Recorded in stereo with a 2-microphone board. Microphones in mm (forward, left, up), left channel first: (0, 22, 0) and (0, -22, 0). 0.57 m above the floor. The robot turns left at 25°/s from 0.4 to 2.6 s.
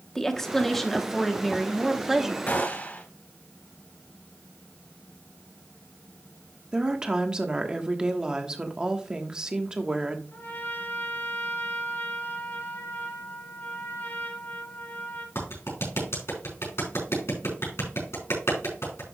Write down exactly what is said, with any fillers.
The explanation afforded Mary more pleasure. There are times in our everyday lives when all things seem to wear a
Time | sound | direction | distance
0.1 | a woman speaking | 10° left (ahead or behind) | 1.1 m
2.5 | a gunshot | 40° left (ahead or behind) | 2.5 m
6.7 | a woman speaking | 15° right (ahead or behind) | 1.3 m
10.3 | a trumpet | 50° left (ahead or behind) | 2.5 m
15.3 | a clap | 65° left (ahead or behind) | 4.5 m